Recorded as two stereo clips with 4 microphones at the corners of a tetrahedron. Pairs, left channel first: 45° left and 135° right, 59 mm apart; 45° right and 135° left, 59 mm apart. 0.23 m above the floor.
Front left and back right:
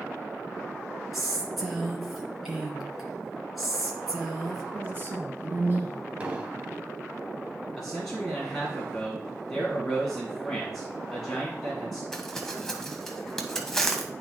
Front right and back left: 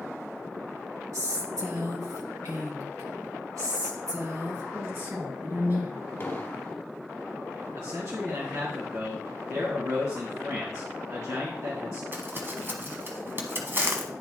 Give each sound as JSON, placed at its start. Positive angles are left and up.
{"t": 1.1, "sound": "a woman speaking", "azimuth_deg": 135, "distance_m": 3.0}
{"t": 4.7, "sound": "a woman speaking", "azimuth_deg": 175, "distance_m": 3.0}
{"t": 6.2, "sound": "an explosion", "azimuth_deg": -75, "distance_m": 1.0}
{"t": 7.8, "sound": "a man speaking", "azimuth_deg": 125, "distance_m": 2.0}
{"t": 12.1, "sound": "crumpling", "azimuth_deg": 120, "distance_m": 1.1}